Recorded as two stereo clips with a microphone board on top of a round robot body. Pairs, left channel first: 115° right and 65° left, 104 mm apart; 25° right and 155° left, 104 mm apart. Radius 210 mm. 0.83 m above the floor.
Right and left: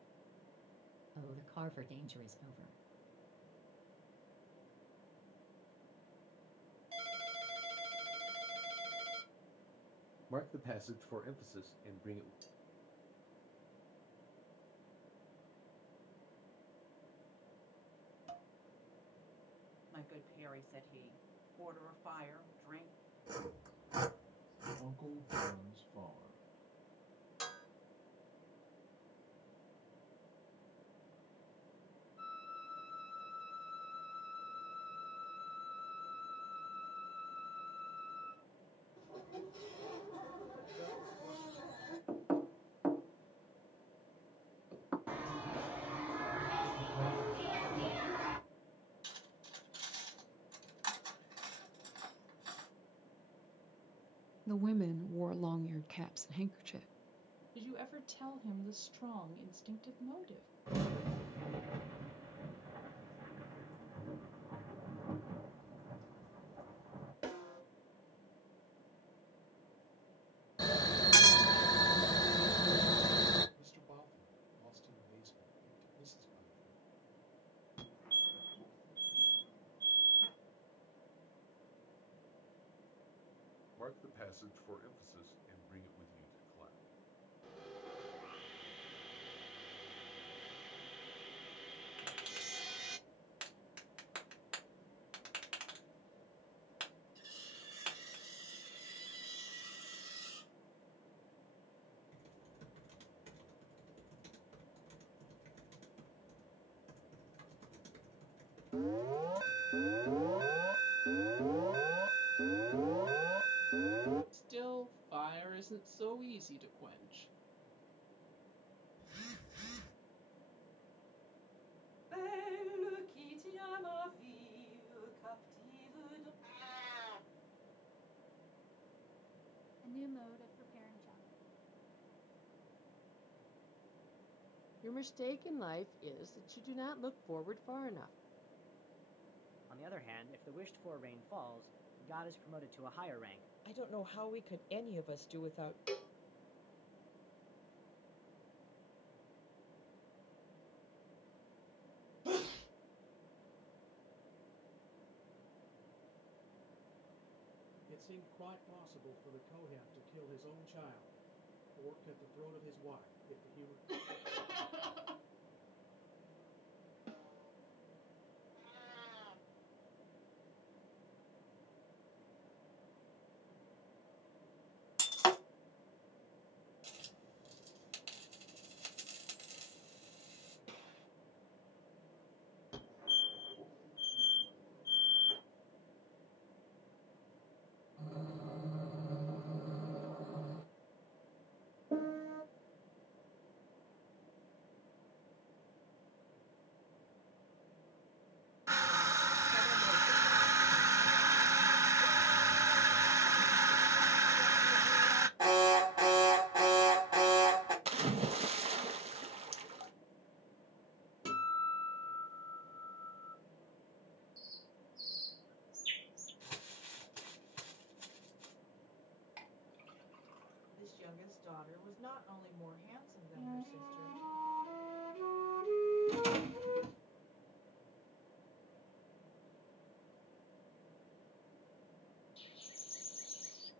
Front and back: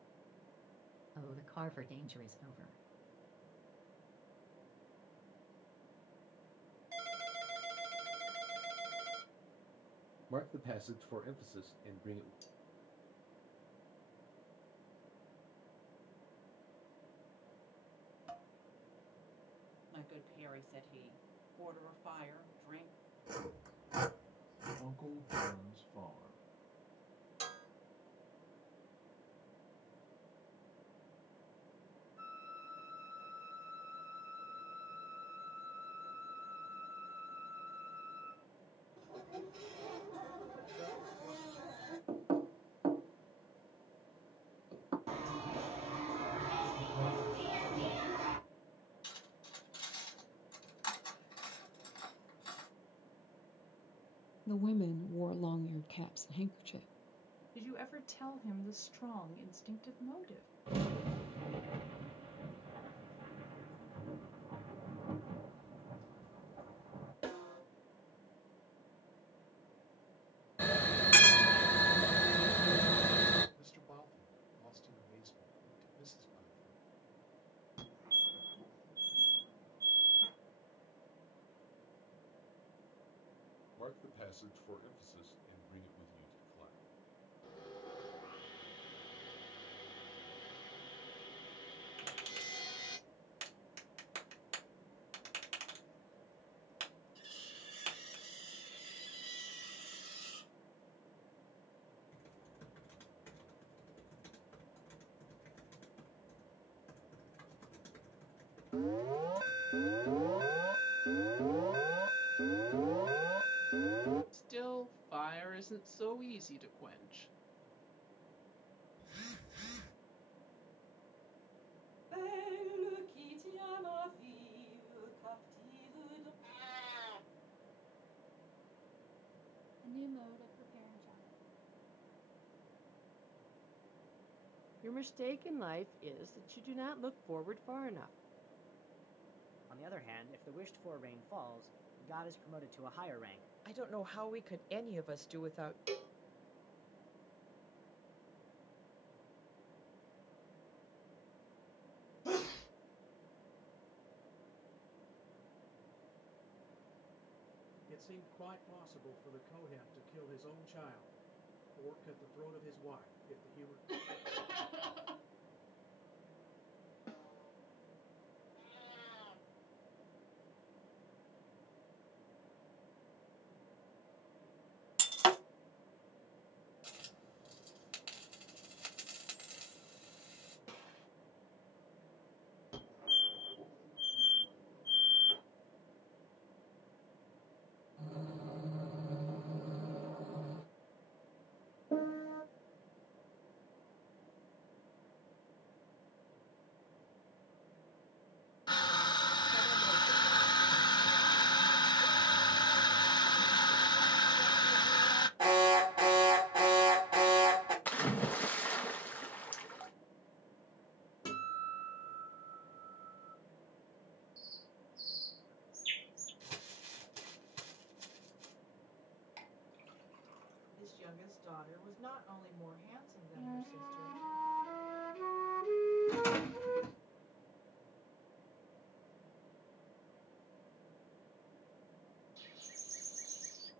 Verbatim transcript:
Oh, the Carver danger is over. Mark the passage for emphasis and bring it. My good Carrie, said he, order a fire, drink. Uncle John's Farm. The women wore long-eared caps and handkerchiefs. Did you ever tell him the strong, instinctive motive? Mister Botham, lost in the basement, looked at Missus Botham. Mark the passage for emphasis and bring it with you to class. Still, fire isn't so easy to quench. Belle qui tient ma fille captive de... A new mode of preparing chocolate. Your mistake in life is that you do not look forward far enough. On the other hand, if the wished-for rain falls, God is promoted to a higher rank. I don't know how we could any of us do without... It seemed quite possible for the Kohen to kill his own child, or cut the throat of his wife, if the humor... His youngest daughter was not only more handsome than her sisters,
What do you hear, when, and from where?
1.1 s a woman speaking: 80° left, 0.8 m
6.9 s a ringtone: 100° left, 1.5 m
10.3 s a man speaking: 130° left, 0.9 m
12.4 s cutlery clinking: 10° right, 0.6 m
18.3 s dishes clattering: 80° left, 0.9 m
19.9 s a woman speaking: 135° left, 1.3 m
23.3 s sawing: 115° left, 2 m
24.8 s a man speaking: 80° left, 1.1 m
27.4 s dishes clattering: 155° left, 1.4 m
32.2 s a flute: 95° left, 1.8 m
39.0 s a squeak: 165° right, 1.2 m
42.1 s knocking: 140° left, 0.9 m
45.1 s a bell: 140° left, 1.2 m
49.0 s cutlery clinking: 20° left, 1.3 m
54.5 s a woman speaking: 15° right, 0.5 m
57.5 s a woman speaking: 35° left, 1.4 m
60.7 s a crack: 125° left, 1.4 m
67.2 s a snare drum: 120° left, 2.5 m
70.6 s a bell: 85° right, 0.8 m
73.6 s a man speaking: 60° left, 1.7 m
77.8 s a fire alarm: straight behind, 1.9 m
83.8 s a man speaking: 45° right, 0.8 m
87.4 s sawing: 20° right, 1.2 m
92.0 s tapping: 145° left, 1.6 m
97.2 s cutlery clinking: 125° left, 2 m
102.1 s typing on a keyboard: 45° left, 0.7 m
108.7 s an alarm: 115° left, 0.8 m
114.3 s a woman speaking: 55° left, 1.2 m
119.0 s a phone buzzing: 115° left, 2.5 m
122.1 s dripping: 150° left, 1.1 m
126.4 s a cat meowing: 130° left, 1.8 m
129.8 s a woman speaking: 165° left, 0.6 m
134.8 s a woman speaking: 145° right, 0.5 m
139.7 s a man speaking: 120° left, 0.6 m
143.7 s a woman speaking: 115° right, 0.5 m
145.9 s a cowbell: 165° left, 0.8 m
152.2 s a sneeze: 30° left, 0.9 m
157.9 s a man speaking: 55° left, 1.1 m
163.9 s laughter: 115° left, 2.5 m
167.1 s a snare drum: 40° left, 0.5 m
168.6 s a cat meowing: 15° left, 0.6 m
175.0 s breaking glass: 170° right, 1.1 m
176.8 s a dropped coin: 80° left, 1.6 m
180.7 s a gunshot: 95° left, 1.0 m
182.7 s a fire alarm: 115° left, 2 m
188.0 s breathing: 135° left, 1.4 m
191.9 s a piano: 25° left, 0.7 m
198.7 s crushing: 10° left, 0.5 m
205.4 s an alarm: 120° left, 2.5 m
207.8 s a splash: 50° left, 0.8 m
211.2 s a guitar: 30° left, 1.0 m
214.4 s a bird: 120° left, 0.6 m
216.4 s crumpling: 170° left, 2.0 m
219.4 s a clink: 145° left, 1.4 m
220.8 s a woman speaking: 115° left, 1.8 m
223.3 s a flute: 75° left, 1.6 m
226.1 s a rattle: 45° left, 1.0 m
232.4 s a bird: 140° right, 0.6 m